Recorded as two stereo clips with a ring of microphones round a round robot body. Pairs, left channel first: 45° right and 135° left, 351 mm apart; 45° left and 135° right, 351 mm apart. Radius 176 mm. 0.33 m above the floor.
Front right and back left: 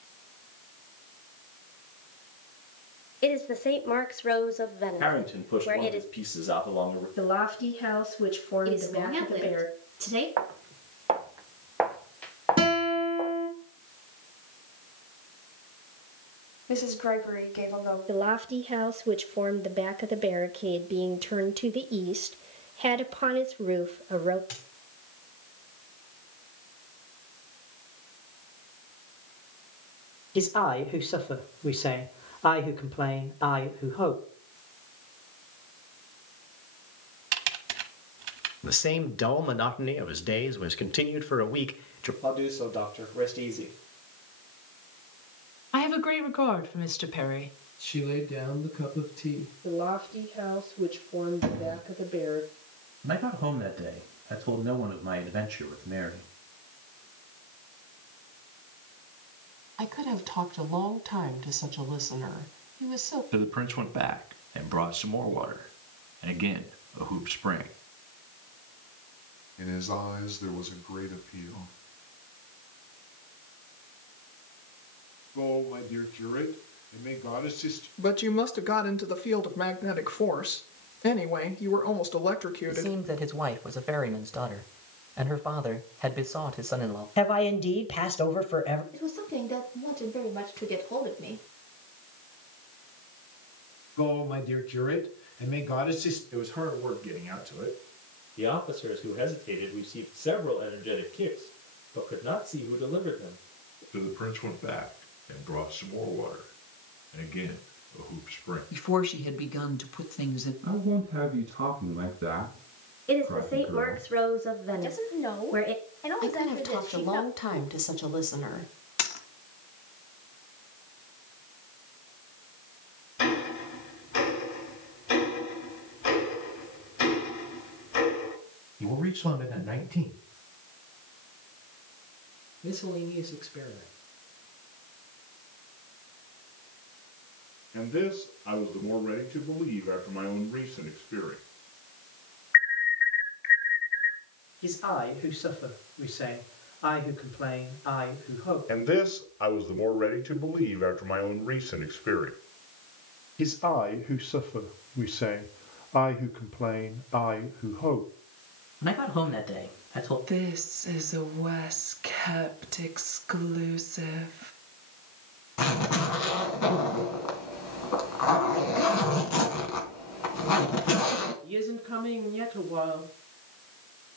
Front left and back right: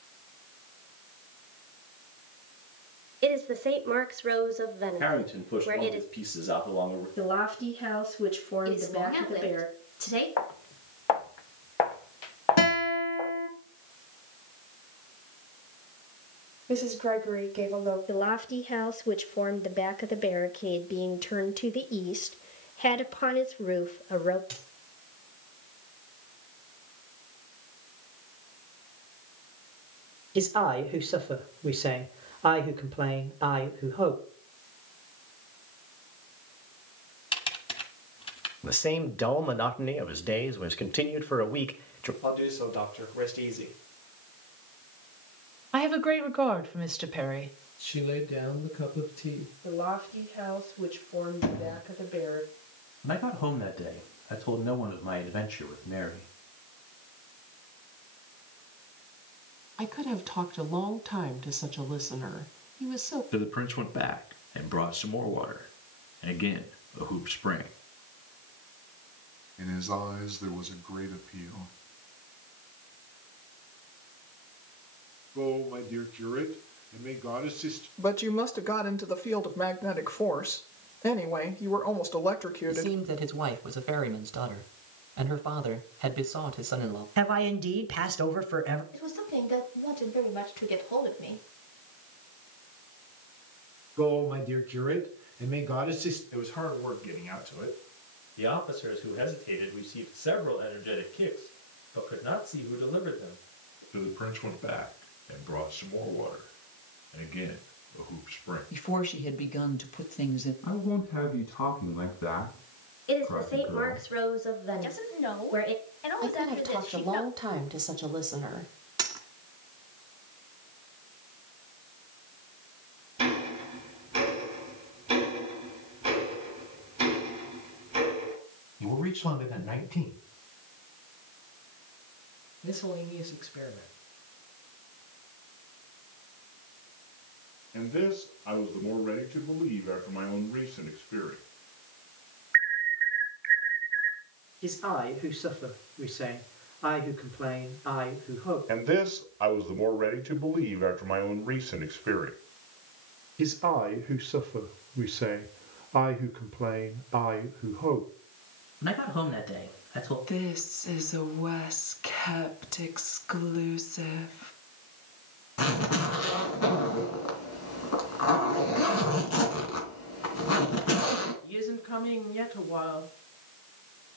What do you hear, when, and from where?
3.2 s a woman speaking: 95° right, 1.1 m
5.0 s a man speaking: 20° right, 5.5 m
7.2 s a woman speaking: 30° right, 4.5 m
8.7 s a woman speaking: 65° left, 3.5 m
10.4 s footsteps: 90° left, 0.9 m; by 13.3 s 30° left, 2.5 m
12.6 s a guitar: 60° left, 3.5 m
16.7 s a woman speaking: 65° right, 2 m
18.1 s a woman speaking: 85° left, 1.0 m
24.5 s a dropped coin: 60° right, 3.5 m
30.4 s a man speaking: 90° right, 1.4 m
37.3 s typing on a keyboard: 120° left, 1.5 m
38.6 s a man speaking: 35° right, 1.1 m
42.2 s a man speaking: 35° left, 6.5 m
45.7 s a woman speaking: 45° right, 1.3 m
47.8 s a woman speaking: 20° left, 7.5 m
49.6 s a woman speaking: 25° left, 8 m
51.4 s a squeak: 90° left, 1.4 m
53.0 s a man speaking: 75° left, 1.9 m
59.8 s a woman speaking: 135° left, 2.5 m
63.3 s a man speaking: 95° left, 2.0 m
69.6 s a man speaking: 45° right, 3 m
75.3 s a man speaking: 50° right, 3 m
78.0 s a woman speaking: 30° right, 1.4 m
82.7 s a man speaking: 135° right, 1.2 m
87.2 s a man speaking: 110° right, 1.5 m
88.9 s a woman speaking: 35° left, 5.5 m
94.0 s a man speaking: 50° right, 4 m
96.3 s a man speaking: 45° left, 7 m
98.4 s a man speaking: 25° left, 6 m
103.9 s a man speaking: 5° right, 6 m
108.7 s a woman speaking: 20° right, 1.6 m
110.6 s a man speaking: 75° left, 4 m
113.1 s a woman speaking: 40° left, 4 m
114.7 s a woman speaking: 35° left, 2 m
116.2 s a woman speaking: 60° right, 1.7 m
119.0 s a dropped coin: 55° right, 1.8 m
123.2 s ticking: 60° right, 5 m
128.8 s a man speaking: 45° left, 7.5 m
132.6 s a man speaking: 20° left, 4 m
137.7 s a man speaking: 10° left, 7.5 m
142.5 s an alarm: 70° right, 1.8 m
144.6 s a man speaking: 45° right, 5 m
148.7 s a man speaking: 90° right, 1.5 m
153.4 s a man speaking: 95° right, 1.0 m
158.8 s a man speaking: 5° right, 3.5 m
160.3 s a woman speaking: 80° left, 1.9 m
165.6 s a zipper: 5° right, 3 m
171.4 s a woman speaking: 60° left, 4 m